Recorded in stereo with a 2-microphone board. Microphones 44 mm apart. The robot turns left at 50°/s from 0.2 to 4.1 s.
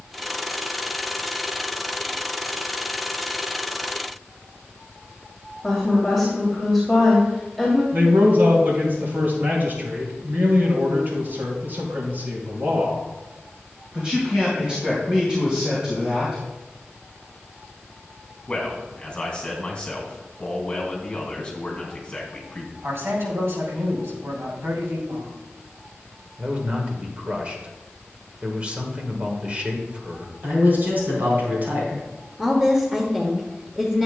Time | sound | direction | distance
5.6 | a woman speaking | 5° left (ahead or behind) | 2.5 m
7.9 | a man speaking | 60° right (ahead or behind) | 3.5 m
13.9 | a man speaking | 20° right (ahead or behind) | 3 m
18.5 | a man speaking | 20° left (ahead or behind) | 3.5 m
22.8 | a man speaking | 70° right (ahead or behind) | 3.5 m
26.4 | a man speaking | 25° right (ahead or behind) | 1.8 m
30.4 | a man speaking | 45° right (ahead or behind) | 4 m
32.4 | a woman speaking | 10° right (ahead or behind) | 1.6 m